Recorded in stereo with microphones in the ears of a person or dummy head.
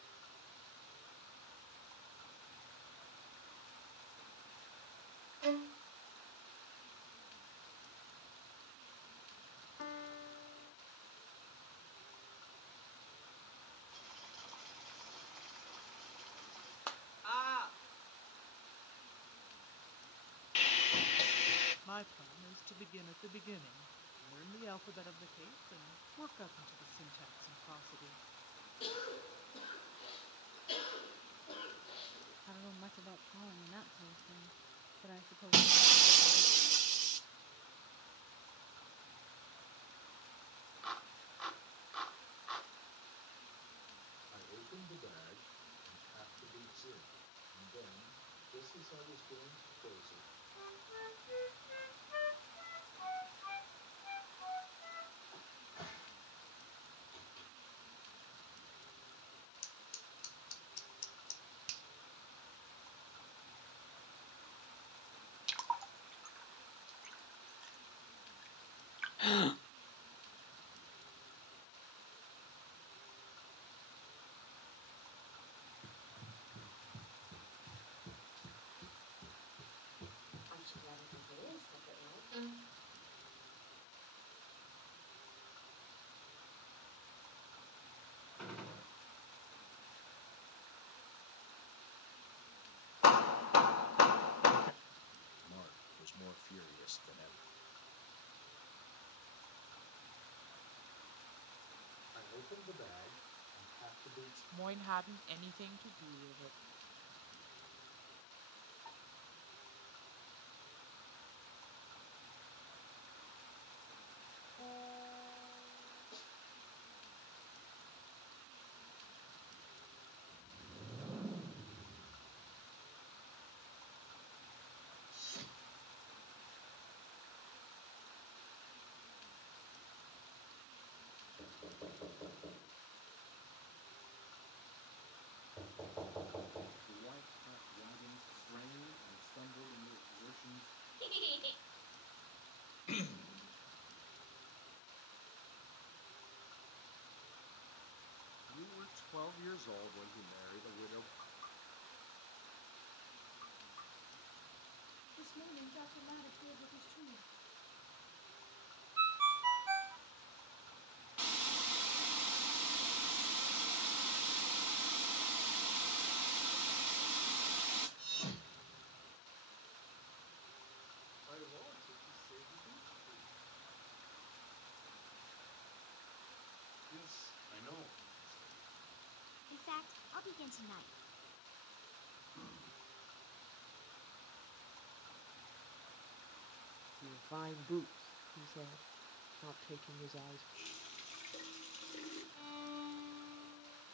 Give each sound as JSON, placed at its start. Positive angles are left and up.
{"t": 5.4, "sound": "a violin", "side_deg": -55, "distance_m": 0.9}
{"t": 9.8, "sound": "a piano", "side_deg": 60, "distance_m": 1.1}
{"t": 13.9, "sound": "boiling", "side_deg": 0, "distance_m": 1.9}
{"t": 16.9, "sound": "a scream", "side_deg": 10, "distance_m": 1.8}
{"t": 20.6, "sound": "sawing", "side_deg": 40, "distance_m": 0.7}
{"t": 21.9, "sound": "a woman speaking", "side_deg": 10, "distance_m": 0.6}
{"t": 28.8, "sound": "a cough", "side_deg": 30, "distance_m": 1.2}
{"t": 32.5, "sound": "a woman speaking", "side_deg": -5, "distance_m": 0.6}
{"t": 35.5, "sound": "breaking glass", "side_deg": -40, "distance_m": 1.6}
{"t": 40.8, "sound": "a clap", "side_deg": 0, "distance_m": 2.5}
{"t": 44.3, "sound": "a man speaking", "side_deg": 25, "distance_m": 4.0}
{"t": 50.5, "sound": "a flute", "side_deg": 35, "distance_m": 6.5}
{"t": 55.3, "sound": "a cupboard door", "side_deg": 25, "distance_m": 4.0}
{"t": 59.6, "sound": "scissors", "side_deg": 75, "distance_m": 1.8}
{"t": 61.7, "sound": "a finger snap", "side_deg": -75, "distance_m": 0.5}
{"t": 65.5, "sound": "a splash", "side_deg": -5, "distance_m": 0.8}
{"t": 69.2, "sound": "a gasp", "side_deg": 30, "distance_m": 0.5}
{"t": 75.8, "sound": "running footsteps", "side_deg": -35, "distance_m": 2.0}
{"t": 80.5, "sound": "a woman speaking", "side_deg": 40, "distance_m": 5.0}
{"t": 82.3, "sound": "a violin", "side_deg": -25, "distance_m": 0.9}
{"t": 88.4, "sound": "a gunshot", "side_deg": 5, "distance_m": 3.5}
{"t": 93.0, "sound": "hammering", "side_deg": 80, "distance_m": 0.8}
{"t": 95.4, "sound": "a man speaking", "side_deg": 65, "distance_m": 0.9}
{"t": 102.1, "sound": "a man speaking", "side_deg": 40, "distance_m": 3.5}
{"t": 104.5, "sound": "a woman speaking", "side_deg": -80, "distance_m": 0.6}
{"t": 108.8, "sound": "a pop", "side_deg": 15, "distance_m": 4.5}
{"t": 114.6, "sound": "a guitar", "side_deg": 35, "distance_m": 4.5}
{"t": 116.1, "sound": "a snare drum", "side_deg": 25, "distance_m": 1.1}
{"t": 120.3, "sound": "a whoosh", "side_deg": -10, "distance_m": 0.5}
{"t": 125.1, "sound": "a thud", "side_deg": -60, "distance_m": 2.0}
{"t": 131.4, "sound": "knocking", "side_deg": 10, "distance_m": 3.0}
{"t": 135.6, "sound": "knocking", "side_deg": 0, "distance_m": 2.5}
{"t": 136.9, "sound": "a man speaking", "side_deg": 50, "distance_m": 2.0}
{"t": 141.0, "sound": "a giggle", "side_deg": 25, "distance_m": 5.5}
{"t": 142.9, "sound": "throat clearing", "side_deg": 35, "distance_m": 0.6}
{"t": 148.5, "sound": "a man speaking", "side_deg": 75, "distance_m": 0.7}
{"t": 151.2, "sound": "knocking", "side_deg": 40, "distance_m": 4.5}
{"t": 155.2, "sound": "a woman speaking", "side_deg": 55, "distance_m": 2.0}
{"t": 159.0, "sound": "a ringtone", "side_deg": -15, "distance_m": 0.6}
{"t": 161.2, "sound": "a hiss", "side_deg": -10, "distance_m": 1.8}
{"t": 168.0, "sound": "a thud", "side_deg": 35, "distance_m": 2.0}
{"t": 171.3, "sound": "a man speaking", "side_deg": 10, "distance_m": 2.5}
{"t": 176.9, "sound": "a man speaking", "side_deg": 10, "distance_m": 3.0}
{"t": 179.5, "sound": "a woman speaking", "side_deg": 70, "distance_m": 0.6}
{"t": 182.3, "sound": "breathing", "side_deg": 15, "distance_m": 2.5}
{"t": 187.0, "sound": "a woman speaking", "side_deg": 5, "distance_m": 0.6}
{"t": 190.5, "sound": "a running tap", "side_deg": 40, "distance_m": 1.3}
{"t": 192.3, "sound": "a violin", "side_deg": 25, "distance_m": 6.5}